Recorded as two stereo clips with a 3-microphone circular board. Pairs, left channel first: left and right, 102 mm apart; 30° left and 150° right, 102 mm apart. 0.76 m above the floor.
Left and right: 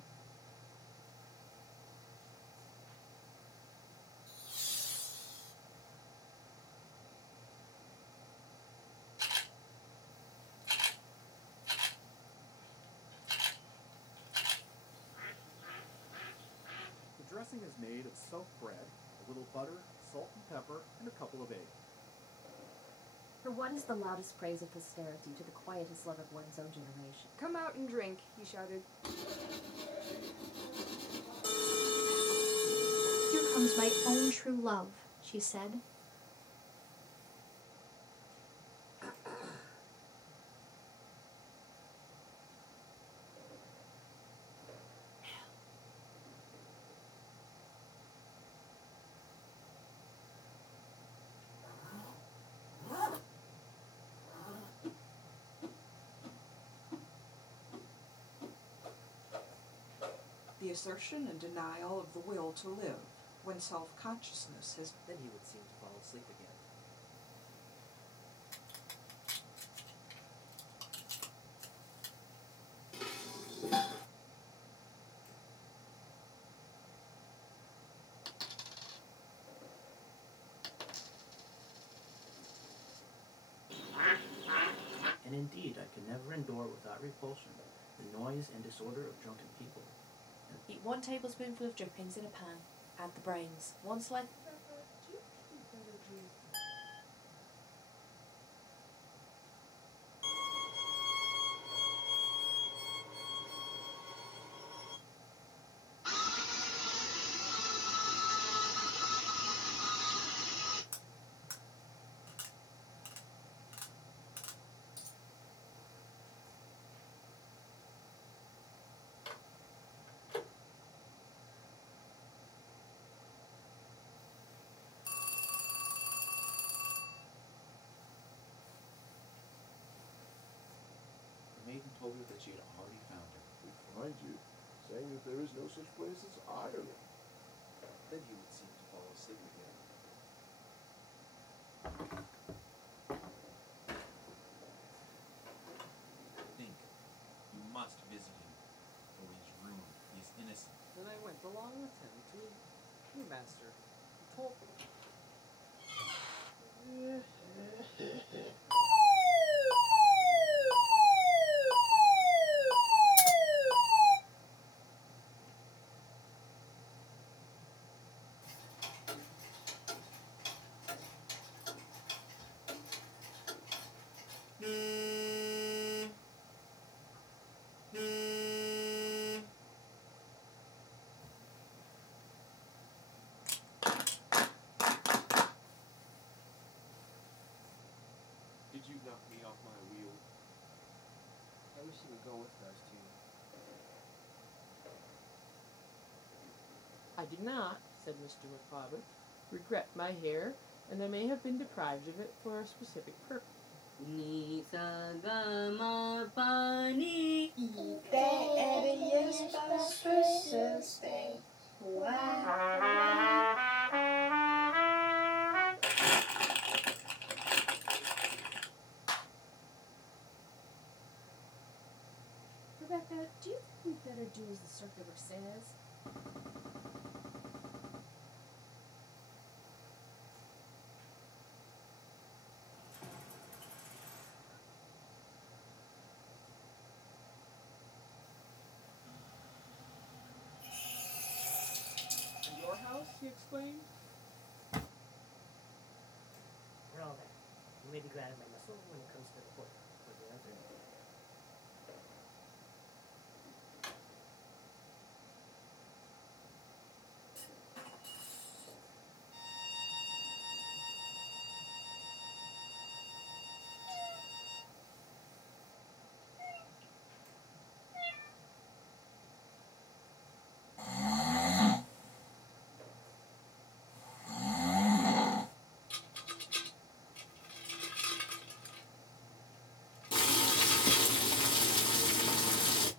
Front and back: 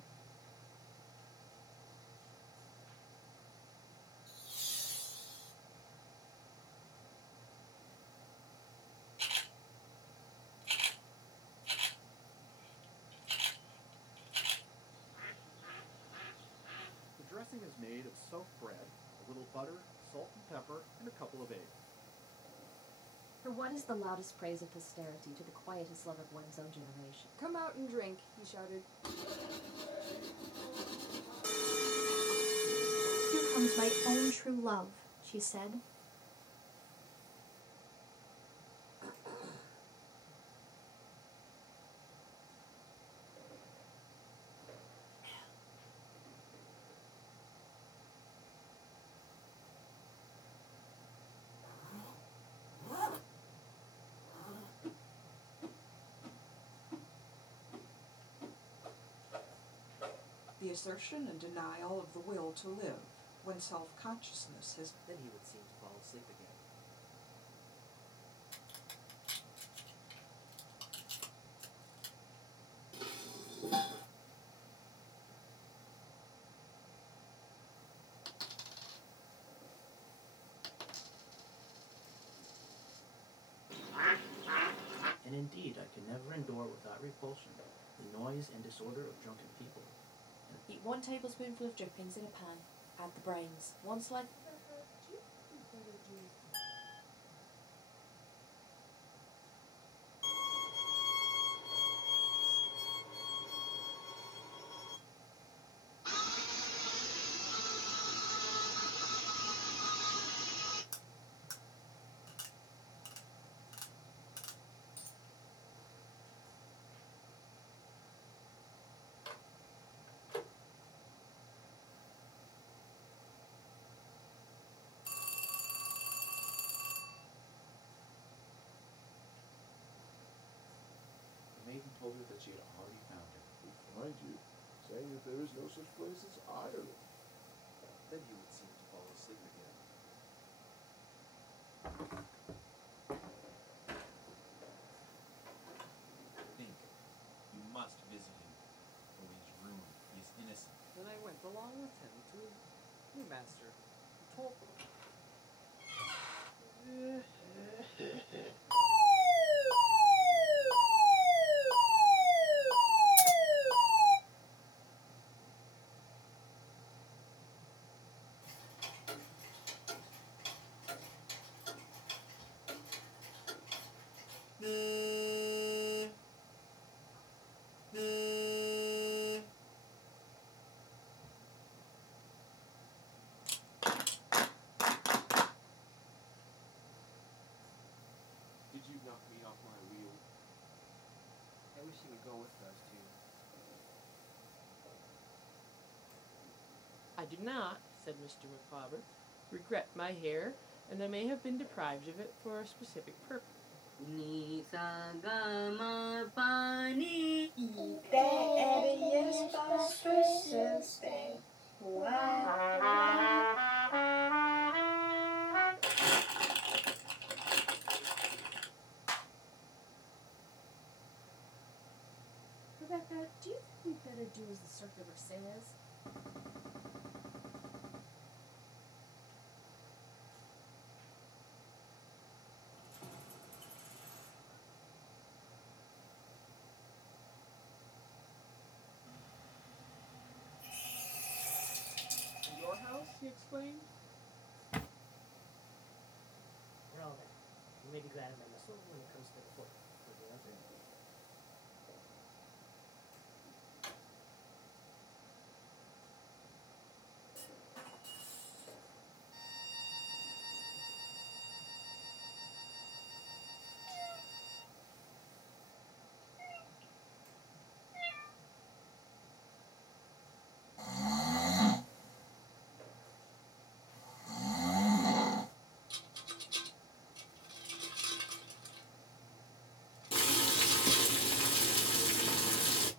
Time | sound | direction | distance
4.3 | laughter | 10° left | 1.1 m
9.2 | a camera shutter | 145° right | 0.7 m
14.9 | a bird | 50° left | 1.3 m
17.2 | a man speaking | 140° left | 0.6 m
23.4 | a woman speaking | 95° left | 0.9 m
27.4 | a woman speaking | 165° right | 0.5 m
29.0 | writing | 65° left | 0.9 m
31.4 | an alarm | 105° left | 0.6 m
33.3 | a woman speaking | 155° right | 0.8 m
39.0 | throat clearing | 175° right | 0.5 m
45.2 | whispering | 20° right | 0.8 m
51.6 | a zipper | 45° left | 1.3 m
54.8 | a whoosh | 100° left | 1.1 m
60.6 | a woman speaking | 55° left | 1.2 m
65.1 | a man speaking | 150° left | 0.7 m
68.5 | a crack | 35° left | 1.0 m
72.9 | dishes clattering | 175° left | 0.5 m
78.2 | a dropped coin | 60° left | 1.6 m
83.7 | a bird | 95° right | 0.9 m
85.2 | a man speaking | 30° left | 1.2 m
90.7 | a woman speaking | 5° left | 1.2 m
94.3 | a woman speaking | 15° right | 1.6 m
96.5 | a clink | 10° right | 1.4 m
100.2 | a violin | 30° right | 0.6 m
106.0 | a scream | 10° right | 1.7 m
110.9 | cutlery clinking | 25° right | 0.7 m
115.0 | a dropped coin | 40° right | 1.2 m
119.2 | a microwave | 65° left | 1.4 m
125.0 | a phone ringing | 50° left | 0.5 m
131.6 | a man speaking | 75° left | 1.4 m
133.6 | a man speaking | 15° left | 1.1 m
138.1 | a man speaking | 80° left | 1.5 m
141.8 | a thud | 160° left | 0.7 m
143.9 | a sliding door | 145° left | 0.9 m
146.6 | a man speaking | 65° left | 1.7 m
150.9 | a man speaking | 115° right | 0.5 m
154.6 | a squeak | 80° right | 1.1 m
156.6 | laughter | 80° right | 1.0 m
158.7 | a fire alarm | 15° right | 2 m
163.2 | scissors | 95° left | 1.5 m
168.4 | ticking | 50° left | 1.4 m
174.6 | a phone buzzing | 15° right | 1.3 m
181.2 | a camera shutter | 35° left | 0.7 m
183.8 | a clap | 60° left | 0.5 m
188.7 | a man speaking | 5° right | 1.2 m
191.7 | a man speaking | 95° right | 1.2 m
197.2 | a woman speaking | 120° left | 0.6 m
204.0 | singing | 110° left | 0.7 m
207.6 | singing | 40° right | 1.2 m
212.4 | a trumpet | 20° right | 1.5 m
215.8 | crumpling | 160° left | 0.9 m
219.1 | a clap | 80° left | 0.6 m
222.8 | a woman speaking | 110° right | 1.2 m
226.1 | a gunshot | 65° left | 1.2 m
232.7 | keys jangling | 5° left | 1.0 m
239.1 | a running tap | 85° right | 1.1 m
242.4 | a woman speaking | 105° right | 0.9 m
244.7 | a camera shutter | 45° right | 0.5 m
246.9 | a man speaking | 20° left | 1.3 m
253.8 | a drawer | straight ahead | 1.3 m
257.4 | a clunk | 80° left | 1.4 m
259.3 | a violin | 100° right | 0.6 m
263.9 | a cat meowing | 65° right | 0.9 m
270.8 | snoring | 35° left | 0.6 m
275.9 | a rattle | 165° left | 0.5 m
280.1 | boiling | 55° left | 0.9 m